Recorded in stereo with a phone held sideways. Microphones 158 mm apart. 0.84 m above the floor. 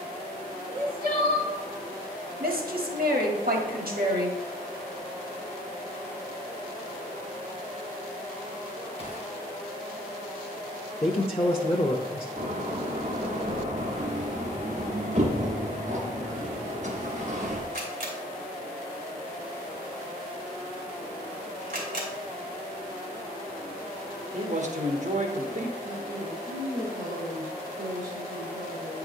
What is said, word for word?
Mistress Mary, quite contrary. They can tell us little of this. He was to enjoy complete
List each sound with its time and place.
0.7 s crying: 70° right (ahead or behind), 2.5 m
2.4 s a woman speaking: 65° right (ahead or behind), 1.3 m
9.0 s a gunshot: 40° left (ahead or behind), 1.2 m
11.0 s a man speaking: 35° left (ahead or behind), 0.6 m
12.4 s a door slam: 45° right (ahead or behind), 1.1 m
17.7 s a camera shutter: 55° right (ahead or behind), 2.5 m
24.3 s a man speaking: 50° right (ahead or behind), 1.2 m
25.8 s a woman speaking: 55° right (ahead or behind), 2.5 m